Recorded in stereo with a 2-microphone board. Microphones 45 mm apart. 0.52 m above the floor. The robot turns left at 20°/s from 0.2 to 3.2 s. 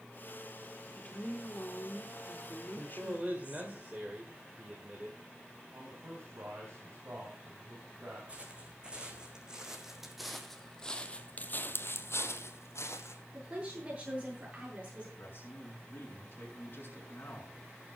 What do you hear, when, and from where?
0.9 s a woman speaking: 130° left, 1.4 m; by 3.7 s 85° left, 1.4 m
2.7 s a man speaking: 20° right (ahead or behind), 2.0 m; by 5.2 s 30° right (ahead or behind), 2.0 m
5.7 s a man speaking: 65° right (ahead or behind), 3.5 m
8.3 s footsteps: 25° right (ahead or behind), 3 m; by 13.2 s 75° left (ahead or behind), 1.8 m
13.3 s a woman speaking: 30° right (ahead or behind), 7.5 m
15.2 s a man speaking: 40° left (ahead or behind), 5.5 m